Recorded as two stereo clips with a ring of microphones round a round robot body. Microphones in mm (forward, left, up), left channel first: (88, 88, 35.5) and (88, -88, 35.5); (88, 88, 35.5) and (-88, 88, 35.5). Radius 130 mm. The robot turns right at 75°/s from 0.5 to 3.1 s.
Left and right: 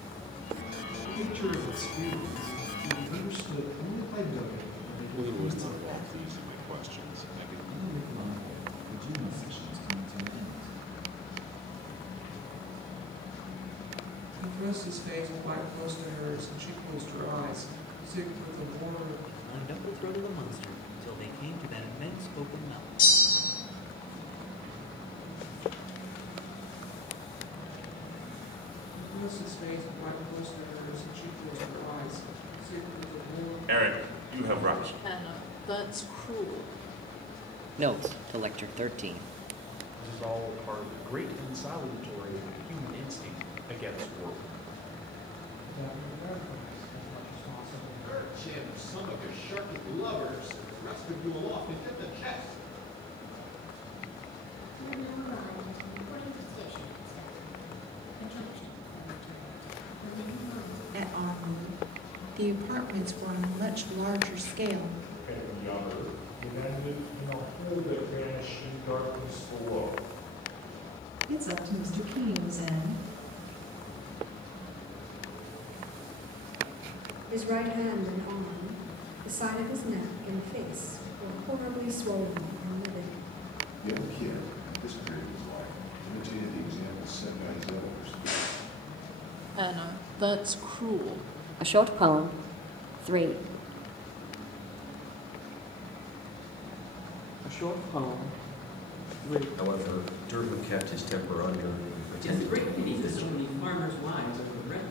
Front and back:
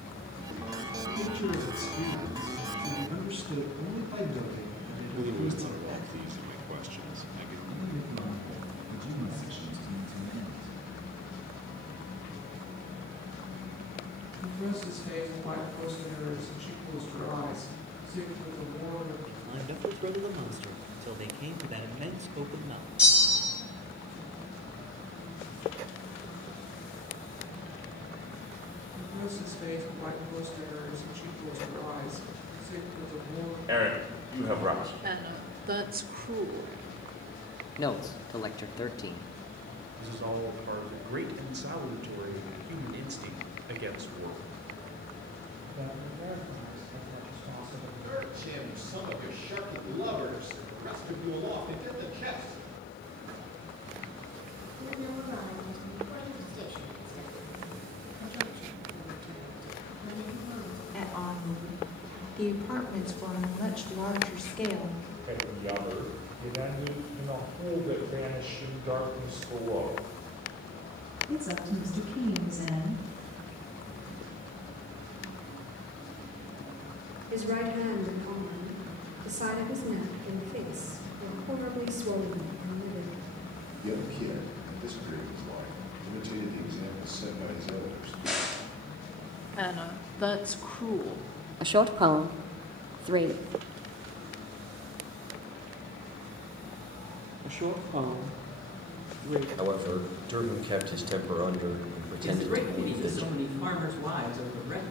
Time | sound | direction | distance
1.1 | a man speaking | 30° right | 5.5 m
5.2 | a man speaking | 140° right | 1.2 m
7.7 | a man speaking | 150° right | 5.5 m
14.4 | a woman speaking | 90° right | 4 m
19.3 | a man speaking | 135° left | 1.7 m
23.0 | a bell | 95° left | 9 m
28.9 | a woman speaking | 105° left | 9 m
33.7 | a man speaking | 105° right | 2.5 m
35.0 | a woman speaking | 155° left | 1.5 m
37.8 | a man speaking | 65° right | 0.9 m
40.0 | a woman speaking | straight behind | 2.5 m
45.6 | a woman speaking | 145° left | 3 m
48.0 | a man speaking | 145° left | 4.5 m
54.8 | a woman speaking | 115° left | 6.5 m
60.9 | a woman speaking | 85° right | 2 m
65.3 | a man speaking | 120° left | 3.5 m
71.3 | a woman speaking | 120° right | 6.5 m
77.3 | a woman speaking | 130° right | 2.5 m
83.8 | a man speaking | 115° left | 9.5 m
88.2 | a crack | 90° left | 5 m
89.6 | a woman speaking | 75° right | 0.9 m
91.6 | a woman speaking | 130° right | 0.7 m
97.4 | a woman speaking | 155° left | 1.4 m
99.6 | a man speaking | 120° left | 2.5 m
102.2 | a man speaking | 105° left | 10 m